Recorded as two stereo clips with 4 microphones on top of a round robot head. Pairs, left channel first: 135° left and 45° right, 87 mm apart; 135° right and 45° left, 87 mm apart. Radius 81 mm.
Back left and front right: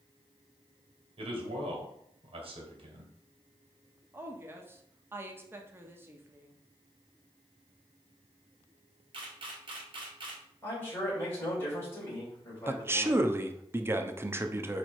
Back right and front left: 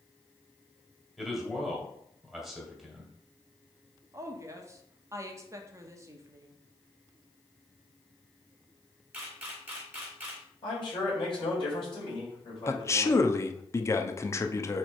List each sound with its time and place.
1.2 s a man speaking: 40° right, 2.5 m
4.1 s a woman speaking: 5° left, 1.4 m
9.1 s a camera shutter: 25° right, 3 m
10.6 s a man speaking: 165° right, 4.5 m
12.7 s a man speaking: 95° right, 0.9 m